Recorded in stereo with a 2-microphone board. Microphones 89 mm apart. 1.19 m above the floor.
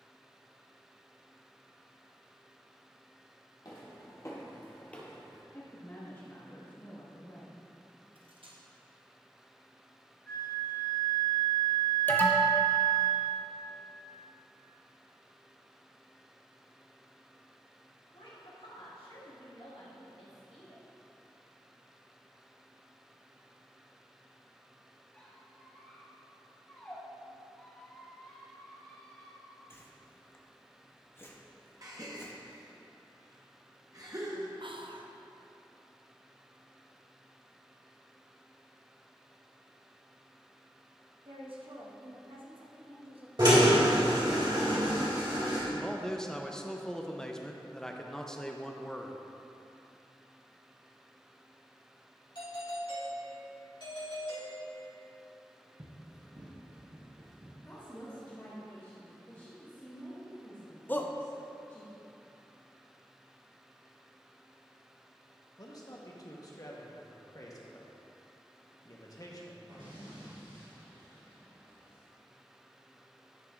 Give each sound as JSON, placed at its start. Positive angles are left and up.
{"t": 3.6, "sound": "footsteps", "side_deg": 45, "distance_m": 2.0}
{"t": 5.5, "sound": "a woman speaking", "side_deg": 20, "distance_m": 1.6}
{"t": 8.2, "sound": "cutlery clinking", "side_deg": -75, "distance_m": 1.0}
{"t": 10.3, "sound": "a flute", "side_deg": 15, "distance_m": 2.5}
{"t": 12.1, "sound": "an alarm", "side_deg": 20, "distance_m": 0.7}
{"t": 18.1, "sound": "a woman speaking", "side_deg": 80, "distance_m": 1.7}
{"t": 25.1, "sound": "a squeak", "side_deg": 10, "distance_m": 1.3}
{"t": 29.7, "sound": "a whoosh", "side_deg": 25, "distance_m": 0.7}
{"t": 31.8, "sound": "a gasp", "side_deg": -40, "distance_m": 1.0}
{"t": 34.6, "sound": "whispering", "side_deg": -65, "distance_m": 0.6}
{"t": 41.2, "sound": "a woman speaking", "side_deg": -90, "distance_m": 1.3}
{"t": 43.4, "sound": "a drill", "side_deg": -55, "distance_m": 2.5}
{"t": 45.7, "sound": "a man speaking", "side_deg": 5, "distance_m": 0.6}
{"t": 52.4, "sound": "a doorbell", "side_deg": 55, "distance_m": 1.9}
{"t": 55.8, "sound": "running footsteps", "side_deg": -35, "distance_m": 1.4}
{"t": 57.6, "sound": "a woman speaking", "side_deg": 25, "distance_m": 1.8}
{"t": 60.9, "sound": "a shout", "side_deg": 20, "distance_m": 0.5}
{"t": 65.6, "sound": "a man speaking", "side_deg": 40, "distance_m": 1.0}
{"t": 69.7, "sound": "an explosion", "side_deg": -70, "distance_m": 2.5}